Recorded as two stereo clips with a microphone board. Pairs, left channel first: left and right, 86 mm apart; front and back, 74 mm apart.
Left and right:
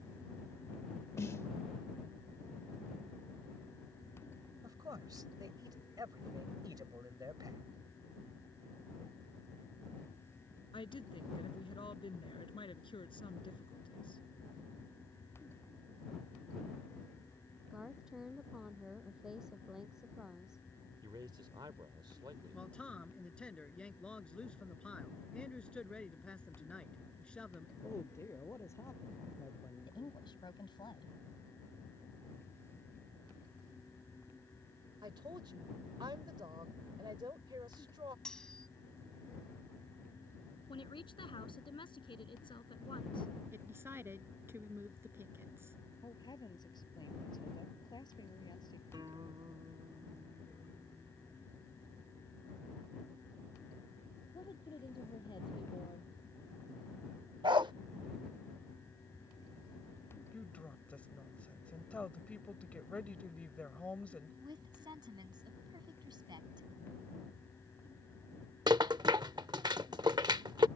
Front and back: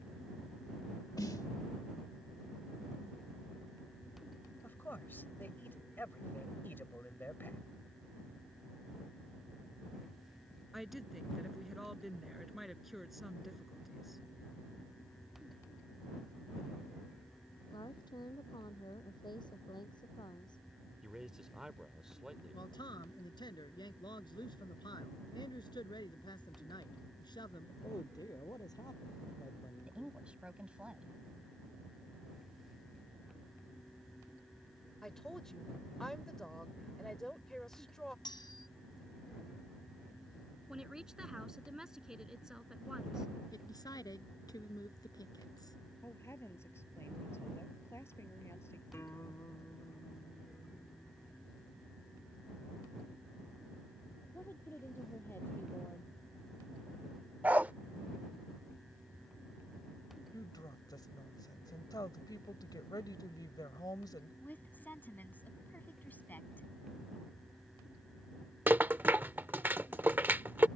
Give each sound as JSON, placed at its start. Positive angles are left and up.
{"t": 1.2, "sound": "a snare drum", "azimuth_deg": 35}
{"t": 4.6, "sound": "a man speaking", "azimuth_deg": -60}
{"t": 10.7, "sound": "a woman speaking", "azimuth_deg": 95}
{"t": 17.7, "sound": "a woman speaking", "azimuth_deg": -5}
{"t": 21.0, "sound": "a man speaking", "azimuth_deg": -95}
{"t": 22.5, "sound": "a man speaking", "azimuth_deg": 10}
{"t": 27.8, "sound": "a man speaking", "azimuth_deg": 35}
{"t": 29.9, "sound": "a woman speaking", "azimuth_deg": 105}
{"t": 35.0, "sound": "a woman speaking", "azimuth_deg": -80}
{"t": 38.2, "sound": "cutlery clinking", "azimuth_deg": 10}
{"t": 40.7, "sound": "a woman speaking", "azimuth_deg": 100}
{"t": 43.5, "sound": "a woman speaking", "azimuth_deg": -30}
{"t": 46.0, "sound": "a woman speaking", "azimuth_deg": 55}
{"t": 48.9, "sound": "a guitar", "azimuth_deg": -55}
{"t": 54.3, "sound": "a woman speaking", "azimuth_deg": 65}
{"t": 57.4, "sound": "a dog barking", "azimuth_deg": -110}
{"t": 60.3, "sound": "a woman speaking", "azimuth_deg": 15}
{"t": 64.4, "sound": "a woman speaking", "azimuth_deg": -65}
{"t": 68.7, "sound": "a rattle", "azimuth_deg": -115}